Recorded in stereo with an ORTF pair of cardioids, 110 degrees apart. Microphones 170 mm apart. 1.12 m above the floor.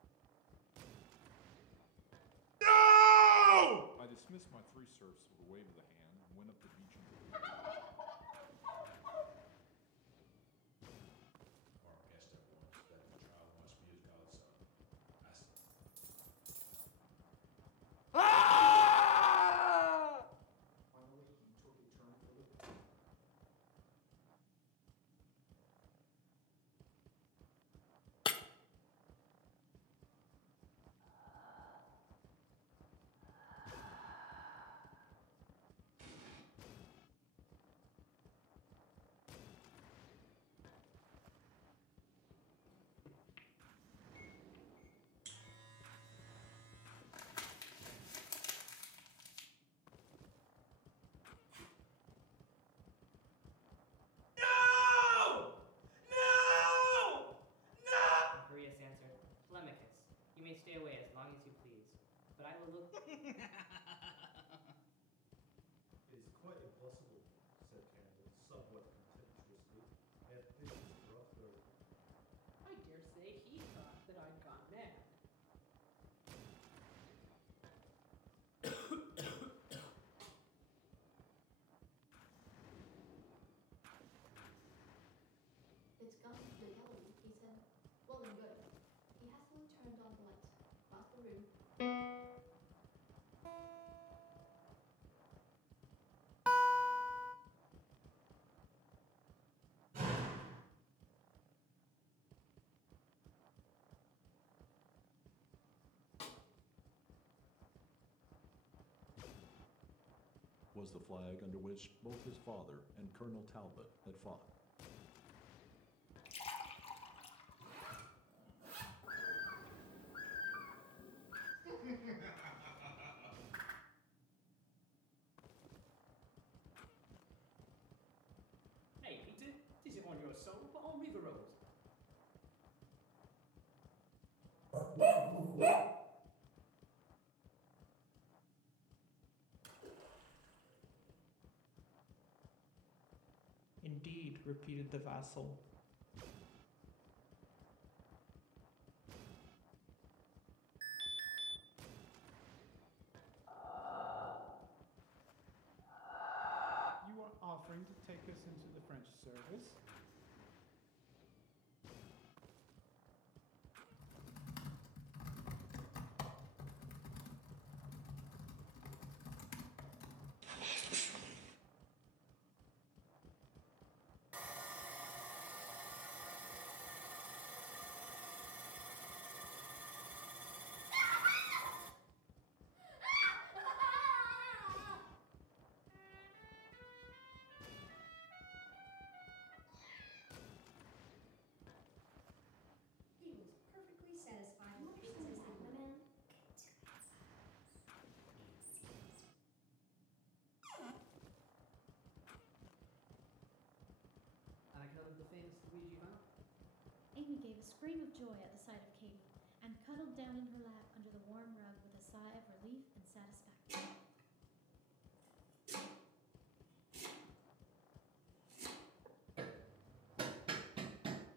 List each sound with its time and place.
2.6 s a scream: 60° right, 0.8 m
4.0 s a man speaking: 45° left, 0.8 m
7.3 s a bird: 40° left, 1.3 m
11.8 s a man speaking: 60° right, 2.5 m
15.6 s a dropped coin: 70° right, 2.0 m
18.1 s a scream: 45° left, 0.5 m
20.9 s a man speaking: 70° right, 3.5 m
22.6 s a gunshot: 10° right, 1.2 m
28.2 s breaking glass: 30° left, 0.6 m
31.0 s breathing: 65° right, 2 m
36.0 s an explosion: 55° right, 2.5 m
42.7 s a microwave: 25° left, 1.2 m
45.2 s a buzzer: 60° right, 3 m
47.1 s crumpling: 25° left, 1.2 m
51.5 s tape being pulled: 65° right, 3.5 m
54.4 s a scream: 60° right, 3 m
58.3 s a man speaking: 45° right, 2 m
62.9 s laughter: 45° left, 0.8 m
66.1 s a man speaking: 70° right, 4 m
72.7 s a woman speaking: 70° right, 2.5 m
78.6 s a cough: 55° left, 1.5 m
80.2 s a snare drum: 70° right, 2.5 m
86.0 s a woman speaking: 70° right, 3.5 m
91.8 s a piano: 55° left, 0.6 m
93.5 s a guitar: 70° right, 0.6 m
96.5 s a guitar: 5° right, 0.6 m
99.9 s a door slam: 60° right, 3 m
106.2 s a snare drum: 40° left, 1.3 m
110.7 s a man speaking: 5° left, 0.7 m
116.2 s a splash: 35° left, 0.9 m
117.6 s a zipper: 65° right, 3 m
119.0 s a bird: 30° left, 0.9 m
121.6 s laughter: 70° right, 3.5 m
123.5 s a whoosh: 30° right, 1.7 m
129.0 s a man speaking: 65° right, 2 m
134.7 s a dog barking: 50° right, 2.0 m
139.6 s a splash: 65° right, 3 m
143.8 s a woman speaking: 50° left, 1.0 m
150.8 s an alarm: 30° right, 0.7 m
153.5 s breathing: 20° left, 1.3 m
157.0 s a man speaking: 45° right, 1.0 m
163.9 s typing on a keyboard: 60° left, 1.2 m
170.4 s a sneeze: 45° right, 1.0 m
174.3 s sawing: 10° right, 0.6 m
180.9 s a scream: 50° right, 1.7 m
185.9 s a trumpet: 65° right, 3.5 m
189.7 s a cat meowing: 25° left, 1.3 m
193.2 s a woman speaking: 65° right, 3 m
194.7 s a woman speaking: 45° right, 2 m
196.3 s whispering: 70° right, 3.5 m
200.6 s a cupboard door: 5° right, 1.4 m
204.7 s a man speaking: 60° right, 1.1 m
207.2 s a woman speaking: 35° right, 1.3 m
213.7 s chopping: 65° right, 2.5 m
219.4 s hammering: 30° right, 0.7 m